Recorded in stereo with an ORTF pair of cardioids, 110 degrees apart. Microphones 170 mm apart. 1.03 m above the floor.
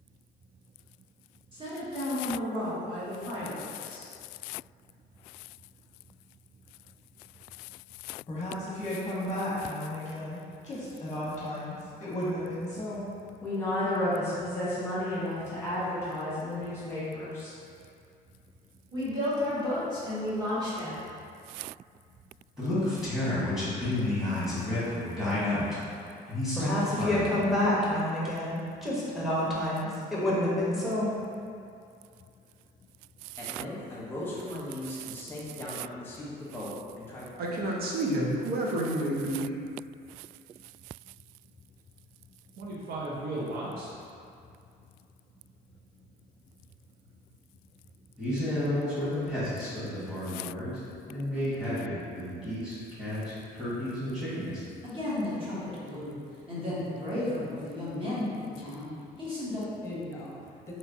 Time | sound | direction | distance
1.5 | a woman speaking | 30° right | 1.7 m
8.3 | a woman speaking | 25° left | 0.8 m
13.4 | a woman speaking | 15° left | 1.1 m
18.9 | a woman speaking | 25° right | 1.6 m
22.6 | a man speaking | 5° right | 1.5 m
26.6 | a woman speaking | straight ahead | 0.9 m
33.4 | a man speaking | 10° left | 0.9 m
37.4 | a man speaking | 65° right | 0.6 m
42.6 | a man speaking | 65° right | 0.6 m
48.2 | a man speaking | 5° right | 1.5 m
54.8 | a woman speaking | 30° right | 1.2 m
59.8 | a woman speaking | 15° left | 0.8 m